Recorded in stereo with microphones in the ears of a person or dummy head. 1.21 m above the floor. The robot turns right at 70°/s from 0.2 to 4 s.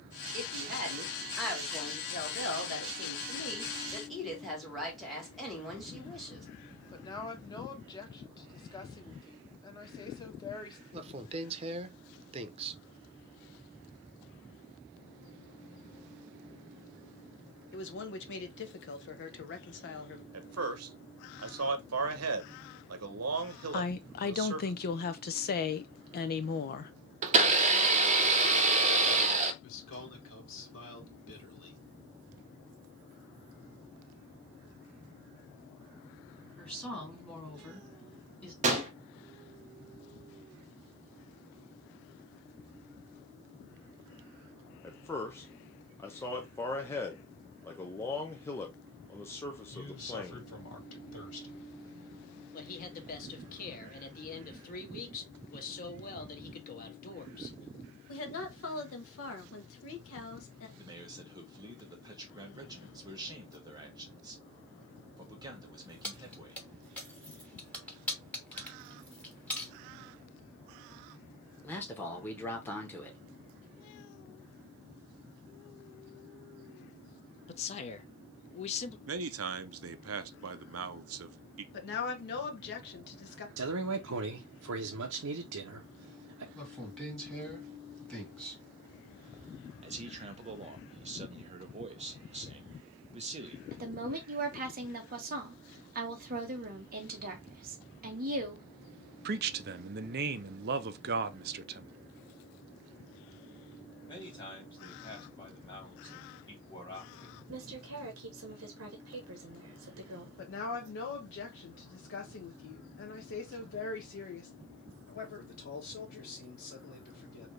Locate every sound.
0.3 s a woman speaking: 75° right, 1.8 m; by 6.5 s straight behind, 1.8 m
6.9 s a woman speaking: 20° left (ahead or behind), 0.9 m
10.9 s a man speaking: 30° right (ahead or behind), 0.7 m
17.7 s a man speaking: 55° left (ahead or behind), 0.9 m
20.3 s a man speaking: 80° right, 0.8 m
23.7 s a woman speaking: 45° left (ahead or behind), 0.5 m
27.2 s a blender: 35° right (ahead or behind), 0.7 m
29.6 s a man speaking: 75° left (ahead or behind), 1.9 m
36.6 s a woman speaking: centre (ahead or behind), 2.5 m
38.6 s a gunshot: 35° right (ahead or behind), 0.9 m
44.8 s a man speaking: 10° left (ahead or behind), 0.6 m
49.7 s a man speaking: 75° left (ahead or behind), 2 m
52.5 s a man speaking: 50° left (ahead or behind), 1.4 m
58.1 s a woman speaking: 75° left (ahead or behind), 1.3 m
60.8 s a man speaking: 25° right (ahead or behind), 1.2 m
66.0 s keys jangling: 10° left (ahead or behind), 1.0 m
71.6 s a man speaking: 10° left (ahead or behind), 1.0 m
77.5 s a man speaking: 35° left (ahead or behind), 0.7 m
79.1 s a man speaking: 70° right (ahead or behind), 0.5 m
81.7 s a woman speaking: 55° left (ahead or behind), 1.2 m
83.6 s a man speaking: 80° right, 0.6 m
86.5 s a man speaking: centre (ahead or behind), 2.5 m
89.8 s a man speaking: 35° right (ahead or behind), 0.7 m
93.7 s a woman speaking: 45° right (ahead or behind), 1.0 m
99.2 s a man speaking: 50° right (ahead or behind), 0.5 m
104.1 s a man speaking: 15° left (ahead or behind), 1.9 m
107.5 s a woman speaking: 70° right (ahead or behind), 0.9 m
110.4 s a woman speaking: 70° left (ahead or behind), 0.9 m
115.1 s a man speaking: 55° left (ahead or behind), 1.6 m